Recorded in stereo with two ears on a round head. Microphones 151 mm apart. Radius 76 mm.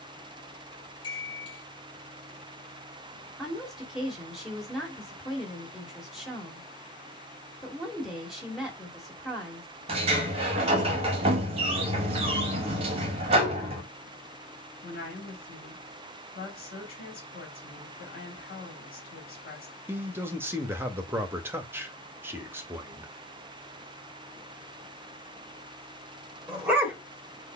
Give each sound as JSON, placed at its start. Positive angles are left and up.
{"t": 1.0, "sound": "a chime", "side_deg": 30, "distance_m": 1.9}
{"t": 3.4, "sound": "a woman speaking", "side_deg": 0, "distance_m": 1.6}
{"t": 9.9, "sound": "a sliding door", "side_deg": -35, "distance_m": 0.7}
{"t": 14.8, "sound": "a woman speaking", "side_deg": 60, "distance_m": 1.7}
{"t": 19.9, "sound": "a man speaking", "side_deg": -15, "distance_m": 0.5}
{"t": 26.5, "sound": "a dog barking", "side_deg": -10, "distance_m": 1.1}